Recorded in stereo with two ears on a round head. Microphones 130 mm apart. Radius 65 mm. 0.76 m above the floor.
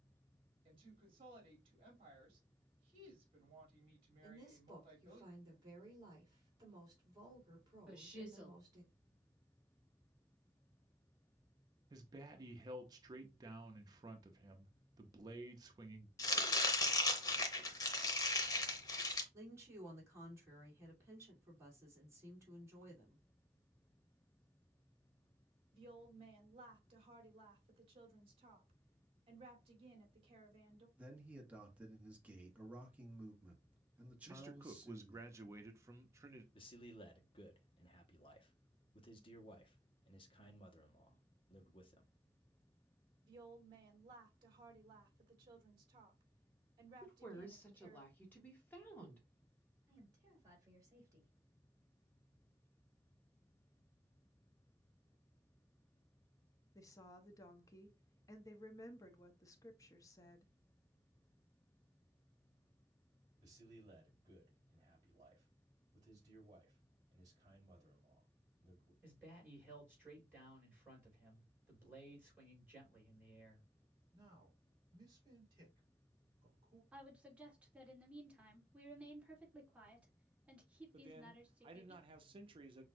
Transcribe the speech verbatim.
and to consolidate two empires. He's been wanting me to marry. In this book, you find the very life, the most vulgar prose, the shizzle. And the most. His bat he held straight down in front of him, the blade swinging. Ling Chu, on the contrary, had a penchant for buses and seemed to enjoy them. The old man laughed a hearty laugh at the children's talk, and rapped again at the caravan door. Then he adopted in his gait a rocking movement, and the child Mister Cook was graduated from Trinity. Vasily led a good and happy life, with his dear wife and his kind mother-in-law lived with him. The old man laughed a hearty laugh at the children's talk, and rapped again. Where is such a lackey to be found? I am terrified for your safety. They saw the donkey, and they remembered what the scripture said. Vasily led a good and happy life, with his dear wife and his kind mother-in-law lived with him. His bat he held straight down in front of him, the blade swinging gently in the air. Now, Miss Van Tyck, of course. I would suggest that in the meantime we remain perfectly quiet and keep but these matters secret. I did not have centuries of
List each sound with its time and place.
0.7 s a woman speaking: 40° right (ahead or behind), 2 m
4.2 s a woman speaking: 30° right (ahead or behind), 2 m
7.9 s a woman speaking: 5° right (ahead or behind), 2.5 m
11.9 s a man speaking: 25° right (ahead or behind), 0.7 m
16.2 s chopping: 25° left (ahead or behind), 0.7 m
19.3 s a woman speaking: 20° right (ahead or behind), 2.5 m
25.7 s a woman speaking: 40° right (ahead or behind), 1.8 m
31.0 s a man speaking: 10° right (ahead or behind), 1.0 m
34.3 s a man speaking: 20° right (ahead or behind), 0.7 m
36.5 s a man speaking: 35° left (ahead or behind), 1.0 m
43.2 s a woman speaking: 35° right (ahead or behind), 2.0 m
47.0 s a woman speaking: 10° left (ahead or behind), 1.6 m
49.9 s a woman speaking: 25° right (ahead or behind), 3 m
56.8 s a woman speaking: 25° left (ahead or behind), 0.7 m
63.4 s a man speaking: 30° right (ahead or behind), 3.5 m
69.0 s a man speaking: 15° right (ahead or behind), 3.5 m
74.1 s a man speaking: 30° right (ahead or behind), 2 m
76.9 s a woman speaking: 10° right (ahead or behind), 1.8 m
80.9 s a man speaking: 35° right (ahead or behind), 0.7 m